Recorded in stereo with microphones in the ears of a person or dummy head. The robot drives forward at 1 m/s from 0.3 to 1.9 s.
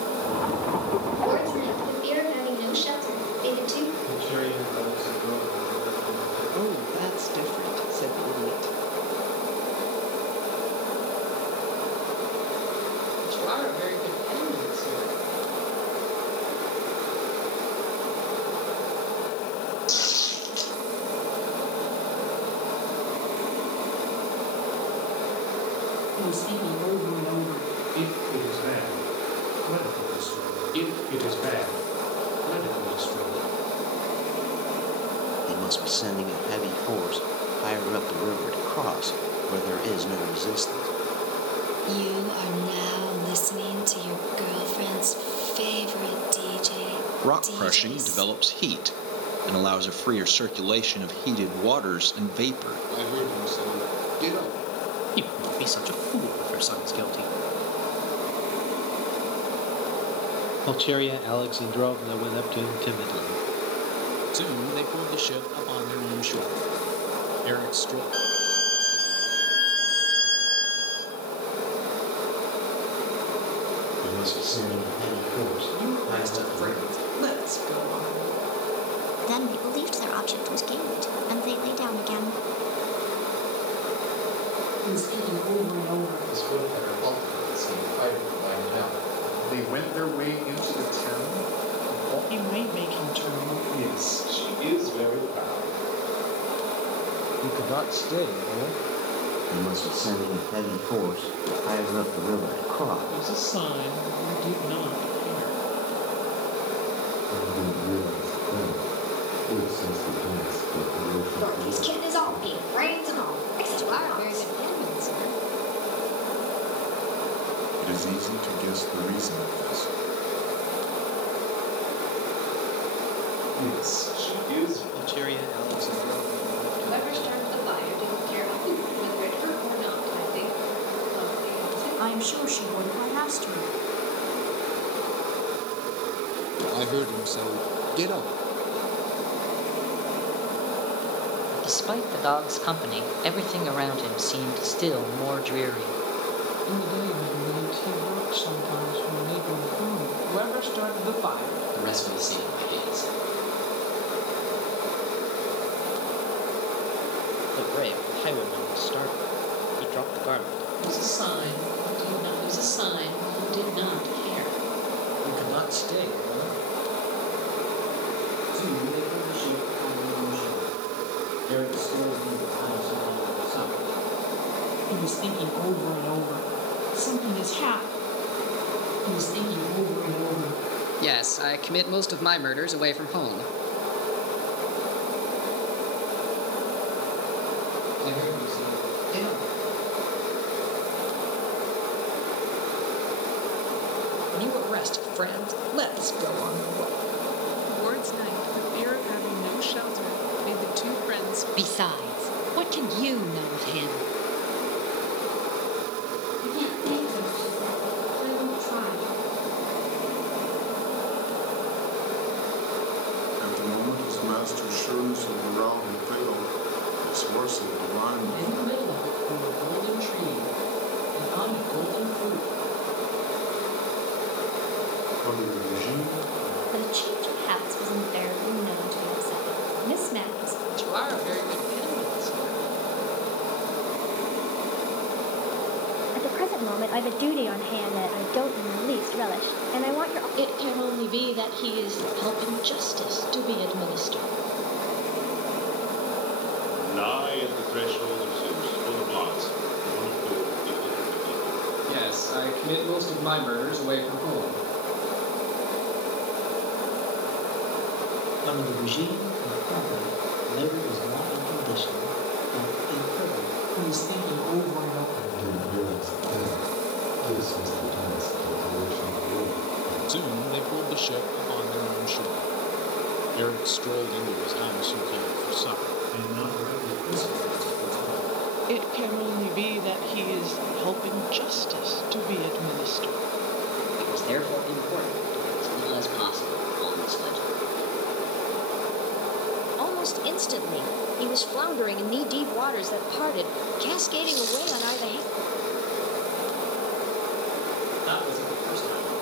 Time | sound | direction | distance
1.2 | a woman speaking | 35° right (ahead or behind) | 6 m
4.1 | a man speaking | 30° left (ahead or behind) | 5.5 m
6.5 | a woman speaking | 40° right (ahead or behind) | 0.8 m
13.2 | a woman speaking | centre (ahead or behind) | 5 m
19.9 | tearing paper | 15° left (ahead or behind) | 1.8 m
26.2 | a woman speaking | 45° left (ahead or behind) | 4 m
27.9 | a man speaking | 55° right (ahead or behind) | 3 m
30.7 | a man speaking | centre (ahead or behind) | 4 m
35.5 | a man speaking | 5° left (ahead or behind) | 0.8 m
41.9 | a woman speaking | 35° right (ahead or behind) | 0.8 m
47.2 | a man speaking | 55° right (ahead or behind) | 0.6 m
52.9 | a man speaking | 40° right (ahead or behind) | 2 m
55.2 | a man speaking | 70° left (ahead or behind) | 0.8 m
60.7 | a man speaking | 30° left (ahead or behind) | 0.6 m
64.3 | a man speaking | 50° right (ahead or behind) | 0.6 m
68.1 | a violin | 10° left (ahead or behind) | 1.4 m
74.0 | a man speaking | centre (ahead or behind) | 4 m
75.7 | a woman speaking | 70° right (ahead or behind) | 2.5 m
79.3 | a woman speaking | 85° left | 0.8 m
84.8 | a woman speaking | 50° right (ahead or behind) | 5 m
86.3 | a man speaking | 35° right (ahead or behind) | 7 m
89.4 | a man speaking | 15° left (ahead or behind) | 3 m
92.3 | a woman speaking | 40° left (ahead or behind) | 1.7 m
93.7 | a man speaking | 30° right (ahead or behind) | 8 m
97.4 | a man speaking | 20° left (ahead or behind) | 0.8 m
99.5 | a man speaking | 10° right (ahead or behind) | 1.3 m
103.1 | a woman speaking | 35° left (ahead or behind) | 1.0 m
107.3 | a man speaking | 20° left (ahead or behind) | 2 m
111.4 | a woman speaking | 35° left (ahead or behind) | 4 m
113.7 | a woman speaking | 80° left | 1.3 m
117.8 | a man speaking | 75° right (ahead or behind) | 1.5 m
123.5 | a man speaking | 70° right (ahead or behind) | 3.5 m
124.9 | a man speaking | 45° left (ahead or behind) | 1.9 m
126.8 | a woman speaking | 35° right (ahead or behind) | 8 m
132.0 | a woman speaking | 60° right (ahead or behind) | 1.4 m
136.7 | a man speaking | 30° right (ahead or behind) | 0.6 m
141.5 | a man speaking | centre (ahead or behind) | 0.9 m
146.7 | a woman speaking | 30° left (ahead or behind) | 1.8 m
150.3 | a woman speaking | 20° right (ahead or behind) | 1.4 m
151.7 | a man speaking | 15° left (ahead or behind) | 3.5 m
157.6 | a man speaking | 30° left (ahead or behind) | 1.2 m
160.8 | a woman speaking | 20° right (ahead or behind) | 7.5 m
162.4 | a woman speaking | 35° right (ahead or behind) | 2.5 m
165.2 | a man speaking | 60° right (ahead or behind) | 1.5 m
168.5 | a man speaking | 75° right (ahead or behind) | 1.5 m
174.9 | a woman speaking | 35° left (ahead or behind) | 2.0 m
179.0 | a woman speaking | 40° right (ahead or behind) | 8.5 m
181.0 | a man speaking | 50° left (ahead or behind) | 0.7 m
188.0 | a man speaking | 40° right (ahead or behind) | 7.5 m
194.3 | a woman speaking | 30° right (ahead or behind) | 0.9 m
197.7 | a woman speaking | 55° left (ahead or behind) | 0.8 m
201.6 | a woman speaking | 45° right (ahead or behind) | 0.7 m
206.4 | a woman speaking | 35° right (ahead or behind) | 3 m
213.4 | a man speaking | 75° right (ahead or behind) | 2 m
218.3 | a woman speaking | 20° right (ahead or behind) | 5.5 m
225.2 | a man speaking | 65° left (ahead or behind) | 2 m
226.7 | a woman speaking | 40° right (ahead or behind) | 1.5 m
230.7 | a woman speaking | 5° right (ahead or behind) | 1.9 m
236.2 | a woman speaking | 15° left (ahead or behind) | 0.7 m
240.4 | a woman speaking | 25° right (ahead or behind) | 1.6 m
246.7 | a man speaking | 5° right (ahead or behind) | 3 m
251.9 | a man speaking | 15° right (ahead or behind) | 2.5 m
258.4 | a man speaking | 35° left (ahead or behind) | 3.5 m
263.8 | a woman speaking | 15° right (ahead or behind) | 2.5 m
265.1 | a man speaking | 35° right (ahead or behind) | 8 m
270.1 | a man speaking | 25° left (ahead or behind) | 0.8 m
276.1 | a man speaking | 80° right | 3.5 m
278.7 | a woman speaking | 35° right (ahead or behind) | 0.7 m
284.0 | a man speaking | 35° left (ahead or behind) | 2.5 m
289.8 | a woman speaking | 20° left (ahead or behind) | 0.7 m
294.2 | a crack | 10° left (ahead or behind) | 7.5 m
298.1 | a man speaking | 55° right (ahead or behind) | 5.5 m